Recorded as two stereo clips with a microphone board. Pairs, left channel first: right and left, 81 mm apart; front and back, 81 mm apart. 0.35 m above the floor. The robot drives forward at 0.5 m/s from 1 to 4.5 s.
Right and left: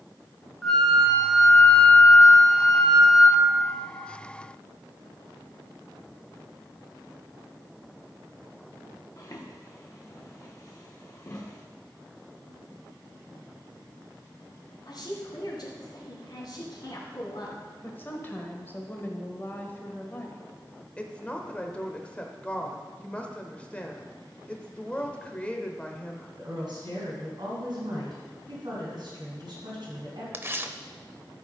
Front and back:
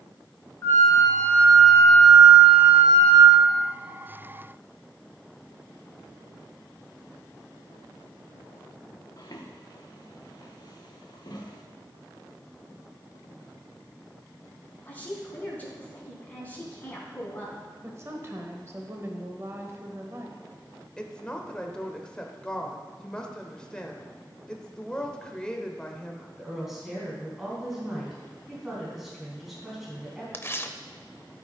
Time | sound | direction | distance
0.6 | a flute | 5° right | 0.9 m
9.2 | footsteps | 40° right | 1.6 m
14.8 | a woman speaking | 65° right | 2.5 m
17.8 | a woman speaking | 140° right | 1.3 m
21.0 | a woman speaking | 50° right | 0.9 m
26.4 | a woman speaking | 95° left | 3 m
30.3 | tearing paper | 45° left | 0.6 m